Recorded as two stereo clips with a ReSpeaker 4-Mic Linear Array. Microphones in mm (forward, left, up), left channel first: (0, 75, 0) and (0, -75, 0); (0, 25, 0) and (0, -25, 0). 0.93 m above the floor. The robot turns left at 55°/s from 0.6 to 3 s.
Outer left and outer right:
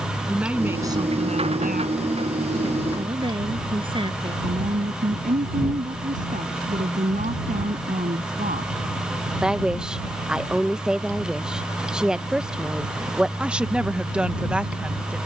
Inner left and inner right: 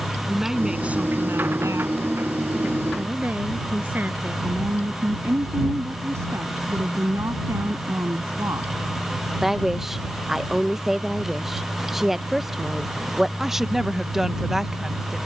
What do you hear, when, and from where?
0.3 s a woman speaking: 10° right; by 2.0 s 85° right
3.0 s a woman speaking: 35° right (ahead or behind)
4.4 s a woman speaking: 60° right (ahead or behind)
9.4 s a woman speaking: 5° right (ahead or behind)
13.4 s a woman speaking: 5° right (ahead or behind)